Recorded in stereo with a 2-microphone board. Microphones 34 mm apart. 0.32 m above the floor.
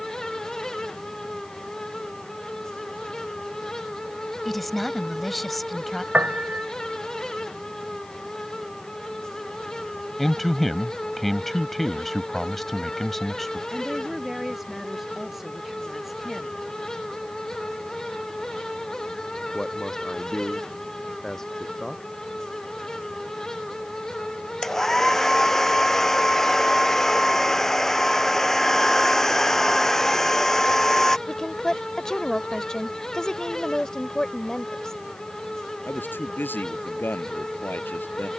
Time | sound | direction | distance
4.5 | a woman speaking | 5° left (ahead or behind) | ?
6.1 | a piano | 50° right (ahead or behind) | ?
10.2 | a man speaking | 5° left (ahead or behind) | ?
13.7 | a woman speaking | 5° right (ahead or behind) | ?
19.5 | a man speaking | 15° left (ahead or behind) | ?
24.6 | a hair dryer | 10° left (ahead or behind) | ?
31.3 | a woman speaking | 20° left (ahead or behind) | ?
35.9 | a man speaking | 80° left | ?